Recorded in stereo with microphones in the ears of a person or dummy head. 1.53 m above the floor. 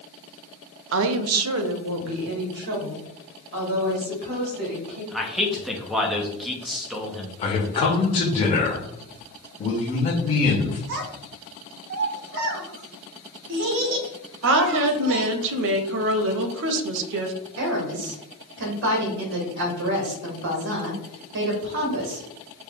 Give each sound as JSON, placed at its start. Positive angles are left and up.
{"t": 0.9, "sound": "a woman speaking", "side_deg": -65, "distance_m": 0.5}
{"t": 5.1, "sound": "a man speaking", "side_deg": 0, "distance_m": 0.7}
{"t": 7.4, "sound": "a man speaking", "side_deg": 35, "distance_m": 0.6}
{"t": 10.9, "sound": "a child speaking", "side_deg": -60, "distance_m": 0.7}
{"t": 14.4, "sound": "a woman speaking", "side_deg": -70, "distance_m": 0.6}
{"t": 17.6, "sound": "a woman speaking", "side_deg": -60, "distance_m": 1.2}